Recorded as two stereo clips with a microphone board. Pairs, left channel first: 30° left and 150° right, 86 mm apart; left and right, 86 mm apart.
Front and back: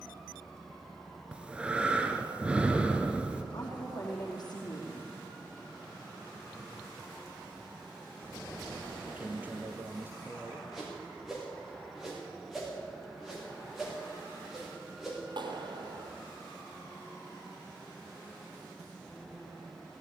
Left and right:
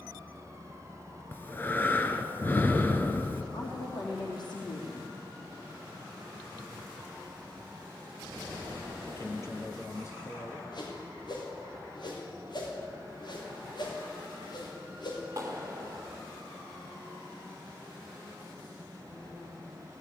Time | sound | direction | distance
1.3 | breathing | 140° left | 1.7 m
3.5 | a woman speaking | 60° left | 4.5 m
9.1 | a man speaking | 140° left | 3 m
10.7 | a whoosh | 120° left | 8 m
15.4 | a clap | 145° right | 3.5 m